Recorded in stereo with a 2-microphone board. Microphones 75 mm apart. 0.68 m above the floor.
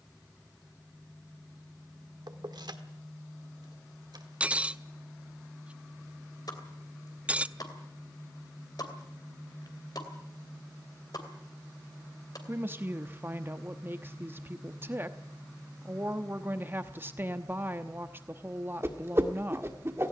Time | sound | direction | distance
2.3 | keys jangling | 70° right (ahead or behind) | 1.3 m
4.4 | cutlery clinking | 15° right (ahead or behind) | 0.5 m
6.5 | a pop | 60° left (ahead or behind) | 2.5 m
12.5 | a woman speaking | 30° right (ahead or behind) | 0.9 m
18.8 | a whoosh | 35° right (ahead or behind) | 1.7 m